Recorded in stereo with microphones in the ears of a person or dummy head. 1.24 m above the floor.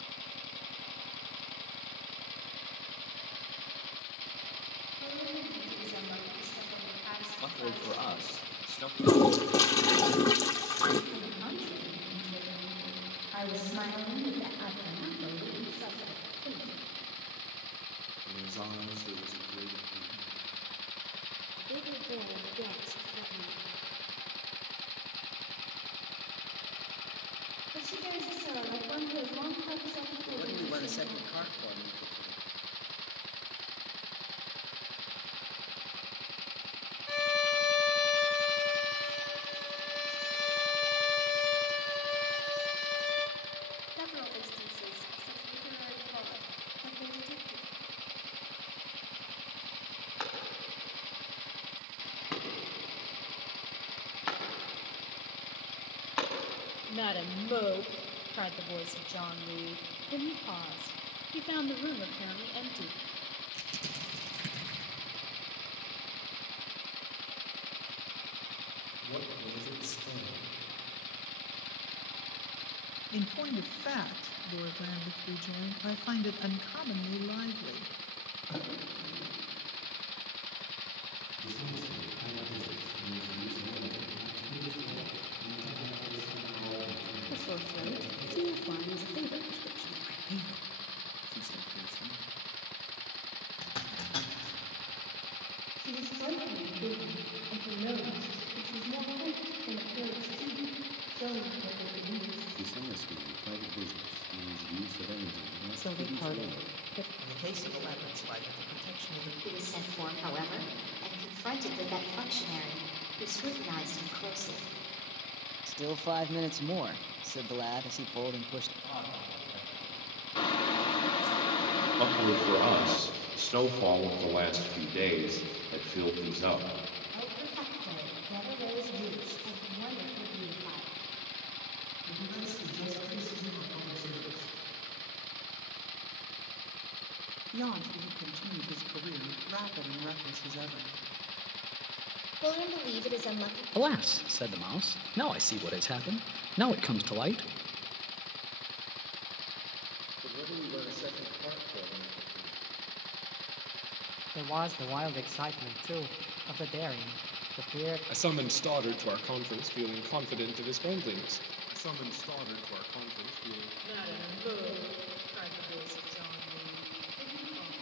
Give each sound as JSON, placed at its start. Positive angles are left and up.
{"t": 5.0, "sound": "a woman speaking", "side_deg": 45, "distance_m": 6.5}
{"t": 7.4, "sound": "a man speaking", "side_deg": 35, "distance_m": 2.5}
{"t": 9.0, "sound": "a toilet flushing", "side_deg": 20, "distance_m": 0.8}
{"t": 11.1, "sound": "a woman speaking", "side_deg": -10, "distance_m": 8.0}
{"t": 14.6, "sound": "a woman speaking", "side_deg": -80, "distance_m": 4.5}
{"t": 18.3, "sound": "a man speaking", "side_deg": -25, "distance_m": 2.5}
{"t": 21.6, "sound": "a woman speaking", "side_deg": -80, "distance_m": 2.5}
{"t": 27.7, "sound": "a woman speaking", "side_deg": -30, "distance_m": 4.5}
{"t": 30.3, "sound": "a man speaking", "side_deg": 85, "distance_m": 1.3}
{"t": 37.1, "sound": "a violin", "side_deg": 5, "distance_m": 3.0}
{"t": 44.0, "sound": "a woman speaking", "side_deg": 60, "distance_m": 2.5}
{"t": 50.2, "sound": "a clap", "side_deg": 5, "distance_m": 6.5}
{"t": 56.9, "sound": "a woman speaking", "side_deg": 30, "distance_m": 1.1}
{"t": 63.5, "sound": "crushing", "side_deg": -85, "distance_m": 8.5}
{"t": 69.0, "sound": "a man speaking", "side_deg": 70, "distance_m": 3.0}
{"t": 73.1, "sound": "a woman speaking", "side_deg": 70, "distance_m": 1.1}
{"t": 78.5, "sound": "a sliding door", "side_deg": 10, "distance_m": 5.5}
{"t": 81.4, "sound": "a man speaking", "side_deg": 55, "distance_m": 9.5}
{"t": 87.3, "sound": "a woman speaking", "side_deg": 40, "distance_m": 2.0}
{"t": 90.0, "sound": "a man speaking", "side_deg": 50, "distance_m": 1.7}
{"t": 93.6, "sound": "a zipper", "side_deg": 30, "distance_m": 2.5}
{"t": 95.8, "sound": "a woman speaking", "side_deg": -35, "distance_m": 4.5}
{"t": 102.5, "sound": "a man speaking", "side_deg": -30, "distance_m": 3.0}
{"t": 105.8, "sound": "a woman speaking", "side_deg": 30, "distance_m": 1.4}
{"t": 107.2, "sound": "a man speaking", "side_deg": -90, "distance_m": 4.0}
{"t": 109.4, "sound": "a woman speaking", "side_deg": 5, "distance_m": 4.5}
{"t": 115.7, "sound": "a man speaking", "side_deg": -20, "distance_m": 0.5}
{"t": 118.8, "sound": "a man speaking", "side_deg": 30, "distance_m": 8.0}
{"t": 120.3, "sound": "boiling", "side_deg": 25, "distance_m": 0.9}
{"t": 122.0, "sound": "a man speaking", "side_deg": -45, "distance_m": 2.5}
{"t": 127.1, "sound": "a woman speaking", "side_deg": -85, "distance_m": 5.0}
{"t": 132.1, "sound": "a man speaking", "side_deg": 55, "distance_m": 9.5}
{"t": 137.5, "sound": "a woman speaking", "side_deg": -80, "distance_m": 1.7}
{"t": 142.4, "sound": "a woman speaking", "side_deg": 40, "distance_m": 1.2}
{"t": 143.8, "sound": "a man speaking", "side_deg": -5, "distance_m": 0.6}
{"t": 150.2, "sound": "a man speaking", "side_deg": -70, "distance_m": 2.5}
{"t": 154.3, "sound": "a man speaking", "side_deg": -5, "distance_m": 0.9}
{"t": 158.1, "sound": "a man speaking", "side_deg": -45, "distance_m": 1.1}
{"t": 161.7, "sound": "a man speaking", "side_deg": 60, "distance_m": 1.1}
{"t": 163.8, "sound": "a woman speaking", "side_deg": -60, "distance_m": 5.5}